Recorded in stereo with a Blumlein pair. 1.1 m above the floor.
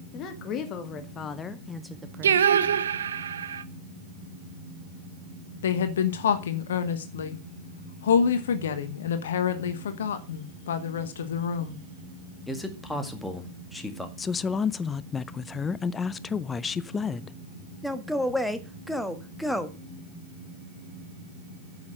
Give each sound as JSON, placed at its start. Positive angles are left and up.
{"t": 0.1, "sound": "a woman speaking", "azimuth_deg": 35, "distance_m": 2.5}
{"t": 2.2, "sound": "singing", "azimuth_deg": -65, "distance_m": 0.6}
{"t": 5.6, "sound": "a woman speaking", "azimuth_deg": 60, "distance_m": 1.1}
{"t": 12.5, "sound": "a man speaking", "azimuth_deg": 5, "distance_m": 2.0}
{"t": 14.2, "sound": "a woman speaking", "azimuth_deg": 20, "distance_m": 0.6}
{"t": 17.8, "sound": "a man speaking", "azimuth_deg": 0, "distance_m": 1.2}